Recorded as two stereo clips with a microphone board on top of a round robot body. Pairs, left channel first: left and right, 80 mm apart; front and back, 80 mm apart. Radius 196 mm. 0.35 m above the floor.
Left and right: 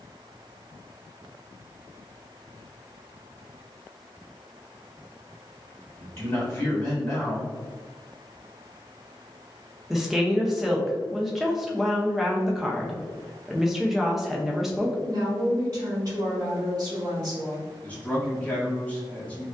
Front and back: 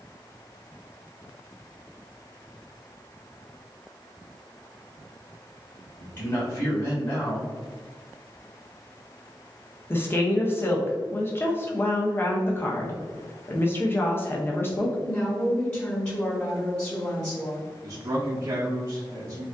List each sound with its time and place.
6.0 s a man speaking: 35° left, 1.7 m
9.9 s a woman speaking: 10° right, 0.9 m
15.1 s a woman speaking: 60° right, 1.4 m
17.8 s a man speaking: 155° left, 1.1 m